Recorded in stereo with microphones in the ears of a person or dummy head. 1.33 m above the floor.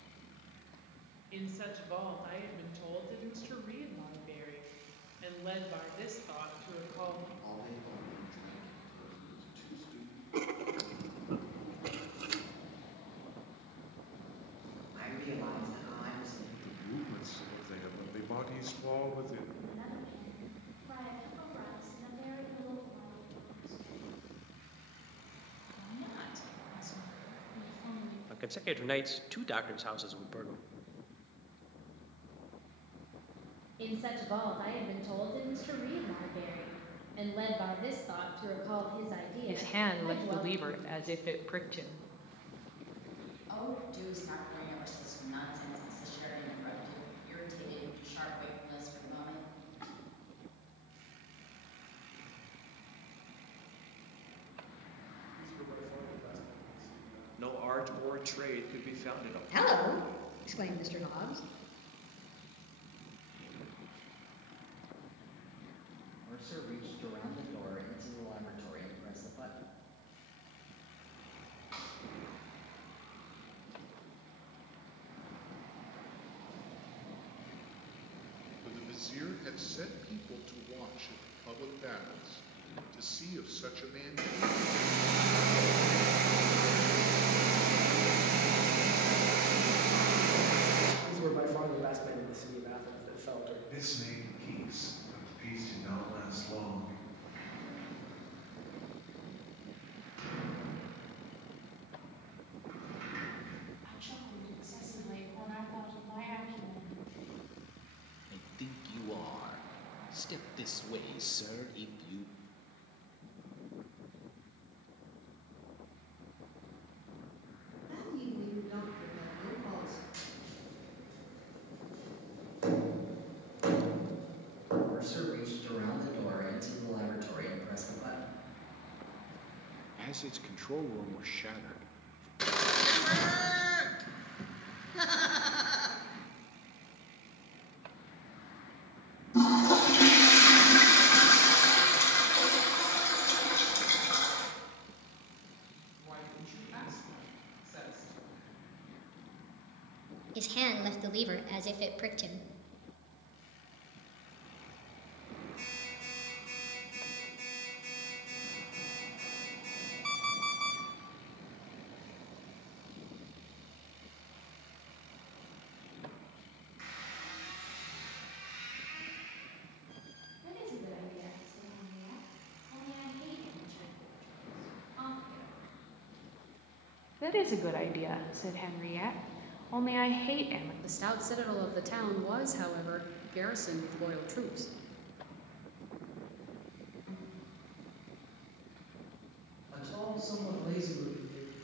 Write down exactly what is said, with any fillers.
In such vault I have been told that Mister Reed lie buried, and led by this thought to recall all day long I'm trying to tell you it's too stupid. I realize that I was in the movements so that they have the bodies fall within. From another pen, Friar Pepper writes in a very colloquial prose. Why not? Asked Margaret, in a formally... On consecutive nights, two doctors' houses would burgle. In such vault I have been told did Mister Reed lie buried, and led by this thought to recall his idea. His hand left the lever as if it pricked him. Oh, do stop going over such nonsense, Missus Sherry interrupted, irritated into sharp wakefulness for the moment. These were by far the best buildings in the island. No art or trade could be founded on. Hello, exclaimed Mister Hobbs. Mercer reached around the door into the laboratory and pressed the button. For the Vizier had set people to watch at the public baths to see if such a man came. These were by far the best men in the city of Athens that fell during this made peace, but the peace did not last long. I chuckled excessively when I thought of my acumen. I think you are. Step this way, sir, if you... That evening, Doctor Pepper was... Mercer reached around the door into the laboratory and pressed the button. As its control room was shattered... Why didn't you ask them? Said a still man. His hand left the lever as if it pricked him. That is a good idea, said Henriette. Only I hate amateur portraits. Anthea. That is a good idea, said Henriette. Only I hate amateur... The stout citadel of the town was, however, garrisoned with loyal troops. A tall, somewhat lazy-looking figure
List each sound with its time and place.
1.3 s a woman speaking: 45° right (ahead or behind), 1.3 m
7.4 s a man speaking: 70° left (ahead or behind), 2.5 m
10.3 s writing: 50° right (ahead or behind), 0.5 m
14.9 s a man speaking: 25° right (ahead or behind), 3 m
16.5 s a man speaking: 65° left (ahead or behind), 0.8 m
19.5 s a woman speaking: 35° right (ahead or behind), 4 m
25.8 s a woman speaking: 65° left (ahead or behind), 1.4 m
28.3 s a man speaking: centre (ahead or behind), 0.5 m
33.8 s a woman speaking: 30° right (ahead or behind), 0.9 m
39.5 s a woman speaking: 10° left (ahead or behind), 0.6 m
43.5 s a woman speaking: 80° left, 3.5 m
49.8 s a splash: 15° left (ahead or behind), 1.6 m
55.4 s a man speaking: 75° right (ahead or behind), 3 m
57.4 s a man speaking: 65° right (ahead or behind), 1.1 m
59.5 s a woman speaking: 50° left (ahead or behind), 1.1 m
66.2 s a man speaking: 5° left (ahead or behind), 1.3 m
71.7 s a snare drum: 5° left (ahead or behind), 3 m
78.6 s a man speaking: 5° right (ahead or behind), 1.3 m
84.2 s a hair dryer: 50° right (ahead or behind), 1.0 m
91.0 s a man speaking: 40° right (ahead or behind), 1.8 m
93.7 s a man speaking: 5° left (ahead or behind), 3.5 m
97.1 s a sliding door: 80° right, 3.5 m
103.8 s a woman speaking: 10° right (ahead or behind), 5 m
108.3 s a man speaking: 25° left (ahead or behind), 0.7 m
117.9 s a woman speaking: 45° right (ahead or behind), 4.5 m
120.1 s tapping: 70° right (ahead or behind), 5 m
124.9 s a man speaking: 65° right (ahead or behind), 5 m
130.0 s a man speaking: 5° right (ahead or behind), 0.6 m
132.4 s laughter: 5° left (ahead or behind), 1.2 m
139.3 s a toilet flushing: 15° left (ahead or behind), 1.2 m
146.0 s a woman speaking: 25° right (ahead or behind), 5.5 m
150.3 s a woman speaking: 40° right (ahead or behind), 0.9 m
155.6 s an alarm clock: 35° right (ahead or behind), 5.5 m
160.0 s an alarm clock: centre (ahead or behind), 3.5 m
166.8 s a squeak: 50° right (ahead or behind), 5.5 m
170.4 s a woman speaking: 45° right (ahead or behind), 3 m
177.2 s a woman speaking: 10° left (ahead or behind), 0.9 m
180.8 s a woman speaking: 55° right (ahead or behind), 1.0 m
187.1 s a guitar: 70° left (ahead or behind), 3 m
189.7 s a woman speaking: 15° right (ahead or behind), 5 m